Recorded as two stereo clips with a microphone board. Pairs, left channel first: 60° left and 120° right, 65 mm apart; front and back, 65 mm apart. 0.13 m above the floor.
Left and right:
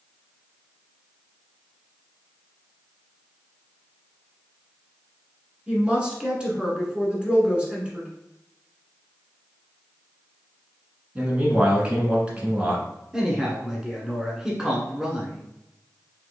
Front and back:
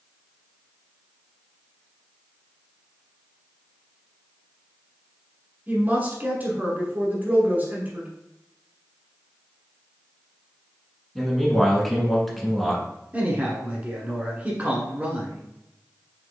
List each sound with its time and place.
5.7 s a woman speaking: straight behind, 1.3 m
11.2 s a man speaking: 80° right, 1.1 m
13.1 s a man speaking: 175° left, 1.1 m